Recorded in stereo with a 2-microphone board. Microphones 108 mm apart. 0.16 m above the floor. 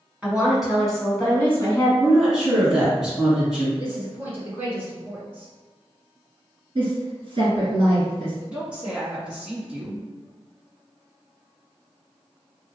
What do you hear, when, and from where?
0.2 s a woman speaking: 10° right (ahead or behind), 1.5 m; by 1.9 s 20° left (ahead or behind), 1.5 m
2.0 s a woman speaking: 5° right (ahead or behind), 1.9 m
3.8 s a woman speaking: 20° right (ahead or behind), 1.5 m
6.8 s a woman speaking: 50° right (ahead or behind), 1.9 m
8.5 s a woman speaking: 10° right (ahead or behind), 1.9 m